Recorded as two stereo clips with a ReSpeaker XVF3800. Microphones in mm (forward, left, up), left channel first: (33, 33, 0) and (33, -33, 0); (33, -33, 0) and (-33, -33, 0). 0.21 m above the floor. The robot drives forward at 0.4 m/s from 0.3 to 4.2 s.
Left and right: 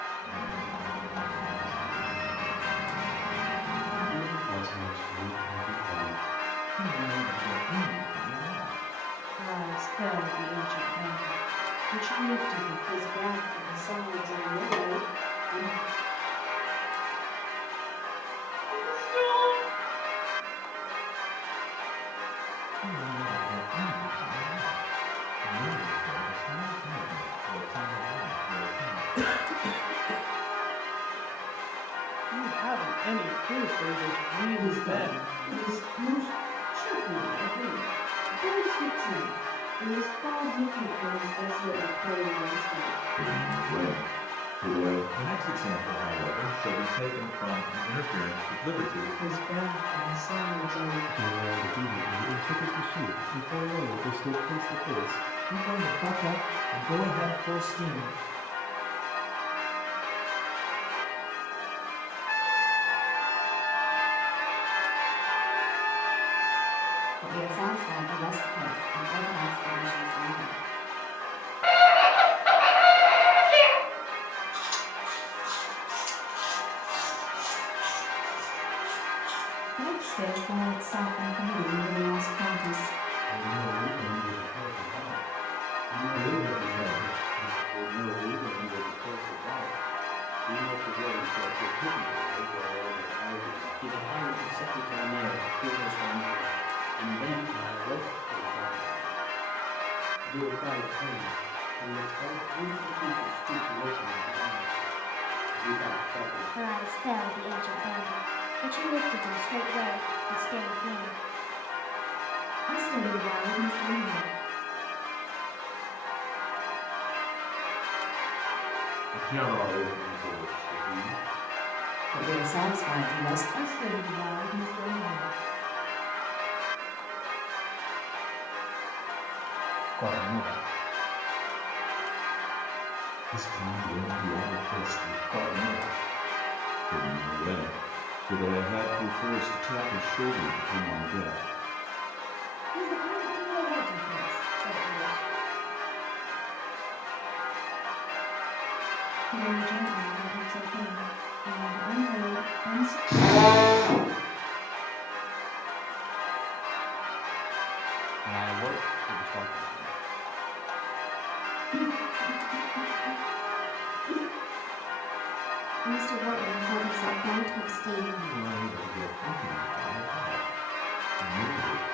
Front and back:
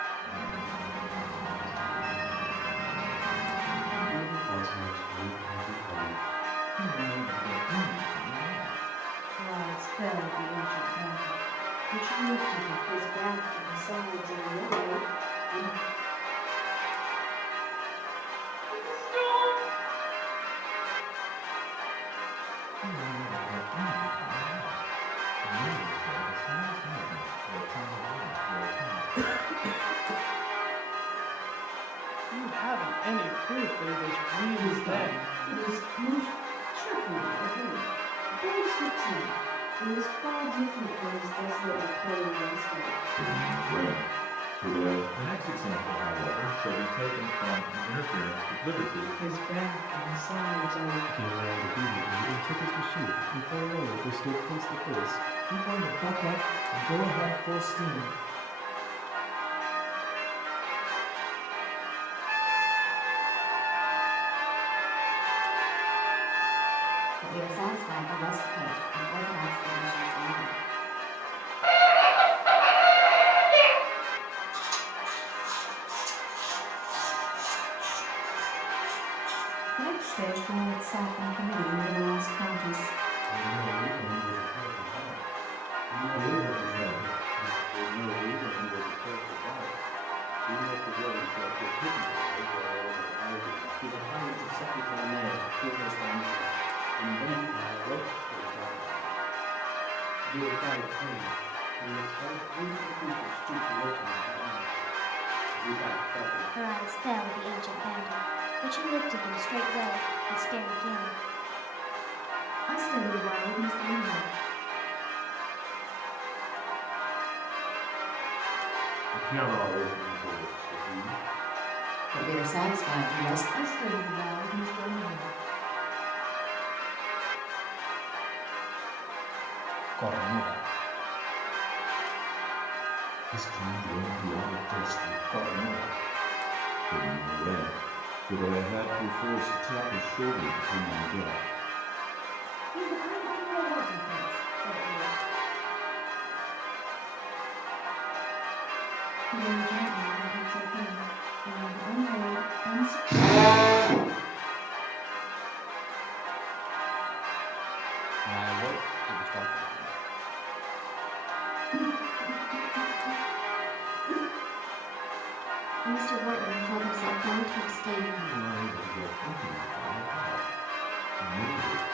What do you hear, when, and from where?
4.1 s a man speaking: 50° left, 4.5 m
6.8 s a man speaking: 15° right, 1.4 m
9.4 s a woman speaking: 170° left, 1.8 m
12.9 s a woman speaking: 55° left, 7.5 m
14.7 s a snare drum: 5° left, 1.4 m
18.7 s crying: 130° left, 1.4 m
22.8 s a man speaking: 155° right, 6 m
29.1 s a cough: 160° right, 1.4 m
32.3 s a woman speaking: 100° right, 1.0 m
34.5 s a woman speaking: 115° right, 2.5 m
38.3 s a woman speaking: 160° left, 3.5 m
43.2 s a man speaking: 110° right, 6 m
45.2 s a man speaking: 55° left, 2.5 m
49.2 s a woman speaking: 110° right, 3.5 m
51.1 s a man speaking: 75° right, 1.2 m
55.5 s a man speaking: 10° right, 1.3 m
62.3 s a trumpet: 135° left, 1.0 m
67.2 s a woman speaking: 45° left, 1.3 m
71.6 s a scream: 30° left, 2.5 m
74.5 s chewing: 150° right, 5 m
79.8 s a woman speaking: 130° right, 1.3 m
83.3 s a man speaking: 135° left, 3.5 m
86.1 s a man speaking: 165° right, 5 m
87.7 s a man speaking: 135° right, 6 m
93.8 s a man speaking: 150° right, 5.5 m
97.5 s a man speaking: 140° left, 2.5 m
100.2 s a man speaking: 95° right, 2.5 m
106.5 s a woman speaking: 95° right, 1.1 m
112.7 s a woman speaking: 35° left, 2 m
119.1 s a man speaking: 140° right, 2 m
122.1 s a woman speaking: 70° left, 1.7 m
123.5 s a woman speaking: 75° right, 1.6 m
130.0 s a man speaking: 85° left, 1.0 m
133.3 s a man speaking: 85° left, 3 m
135.3 s a man speaking: 30° right, 1.6 m
136.9 s a man speaking: 175° left, 1.7 m
142.7 s a woman speaking: 60° left, 3.5 m
149.3 s a woman speaking: 5° right, 1.1 m
153.1 s a drill: 75° left, 4.5 m
158.2 s a man speaking: 125° left, 1.0 m
161.7 s a giggle: 115° right, 5.5 m
165.8 s a woman speaking: 70° left, 2 m
168.2 s a man speaking: 130° left, 2.5 m